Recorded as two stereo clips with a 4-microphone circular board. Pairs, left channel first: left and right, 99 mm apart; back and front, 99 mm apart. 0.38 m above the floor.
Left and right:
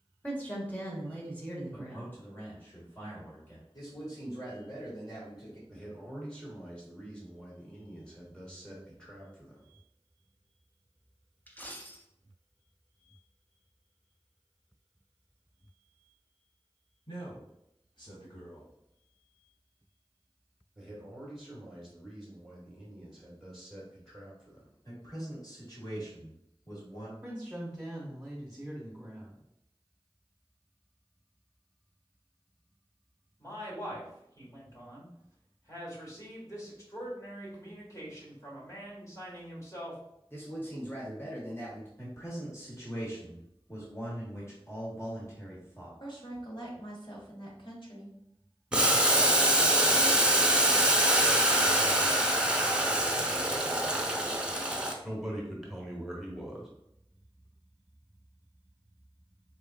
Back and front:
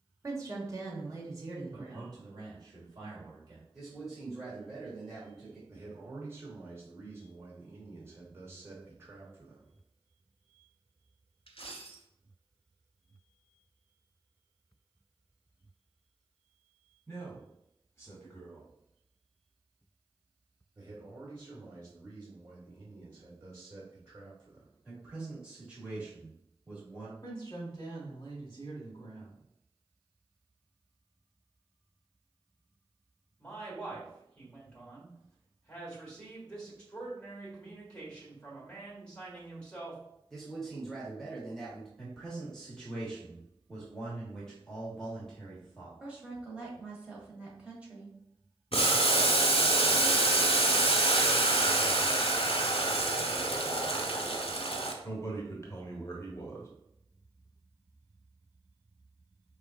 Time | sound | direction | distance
0.2 | a woman speaking | 25° left | 1.2 m
1.7 | a man speaking | 30° left | 1.6 m
3.7 | a man speaking | 90° left | 1.5 m
5.7 | a man speaking | 20° left | 0.8 m
11.5 | a dropped coin | 165° left | 0.6 m
17.1 | a man speaking | 110° left | 1.5 m
20.8 | a man speaking | 5° left | 1.6 m
24.9 | a man speaking | 75° left | 1.7 m
27.2 | a woman speaking | 165° right | 0.9 m
33.4 | a man speaking | 110° left | 1.5 m
40.3 | a man speaking | 100° left | 0.9 m
42.0 | a man speaking | 105° left | 1.1 m
46.0 | a woman speaking | 75° left | 1.4 m
48.7 | boiling | 170° right | 0.6 m
55.0 | a man speaking | 170° right | 1.0 m